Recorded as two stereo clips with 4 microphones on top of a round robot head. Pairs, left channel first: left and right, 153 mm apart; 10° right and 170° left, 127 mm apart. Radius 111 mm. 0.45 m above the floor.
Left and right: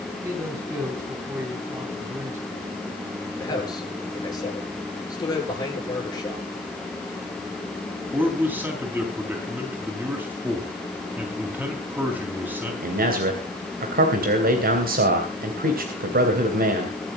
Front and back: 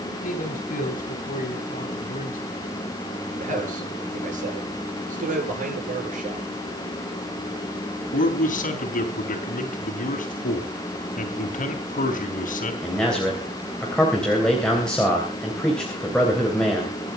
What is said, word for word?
even fields before you come to the house, like I said, stood out behind the barber shop. Word was sent of their predicament to the nearest fort, and Lieutenant Pershing was sent. In Nazareth, a carpenter laid down the saw and preached the brotherhood of man.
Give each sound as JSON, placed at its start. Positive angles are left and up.
{"t": 0.2, "sound": "a man speaking", "azimuth_deg": -15, "distance_m": 4.5}
{"t": 3.4, "sound": "a man speaking", "azimuth_deg": 155, "distance_m": 8.0}
{"t": 8.1, "sound": "a man speaking", "azimuth_deg": -10, "distance_m": 3.5}
{"t": 12.8, "sound": "a man speaking", "azimuth_deg": -95, "distance_m": 3.5}